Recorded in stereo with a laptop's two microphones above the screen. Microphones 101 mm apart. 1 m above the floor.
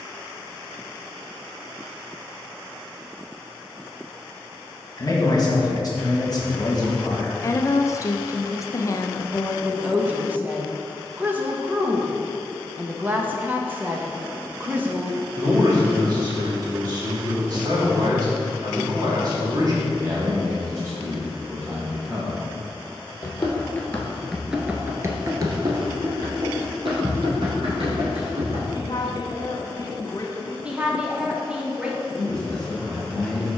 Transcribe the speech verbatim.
I make myself extra explosion hard. Annabella stooped and kissed the hand of the one. Then Ocean said, "Grizzle grew." And the glass cat said, "Grizzle." Nor is it necessary to assume that the satellites have a glass origin. Yeah, they may just be designed to cover. He had the air of being great. He had the air of being great. Ooh, that's a little high for me.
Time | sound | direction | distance
5.0 | a man speaking | 40° left (ahead or behind) | 1.3 m
7.4 | a woman speaking | 35° left (ahead or behind) | 0.5 m
9.6 | a woman speaking | 15° right (ahead or behind) | 1.0 m
15.4 | a man speaking | 40° right (ahead or behind) | 2.5 m
19.9 | a man speaking | 30° right (ahead or behind) | 1.1 m
23.2 | running footsteps | 30° left (ahead or behind) | 1.6 m
28.7 | a woman speaking | 40° left (ahead or behind) | 1.7 m
30.6 | a woman speaking | 10° right (ahead or behind) | 1.4 m
32.1 | a man speaking | 5° left (ahead or behind) | 1.9 m